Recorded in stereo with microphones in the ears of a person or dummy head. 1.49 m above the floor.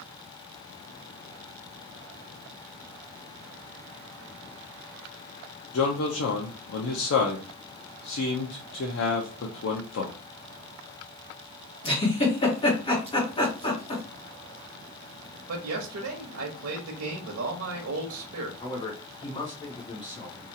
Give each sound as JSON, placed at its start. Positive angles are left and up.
{"t": 5.7, "sound": "a man speaking", "side_deg": 80, "distance_m": 0.6}
{"t": 11.8, "sound": "a giggle", "side_deg": 35, "distance_m": 1.1}
{"t": 15.5, "sound": "a man speaking", "side_deg": -80, "distance_m": 0.8}
{"t": 18.6, "sound": "a man speaking", "side_deg": 30, "distance_m": 0.8}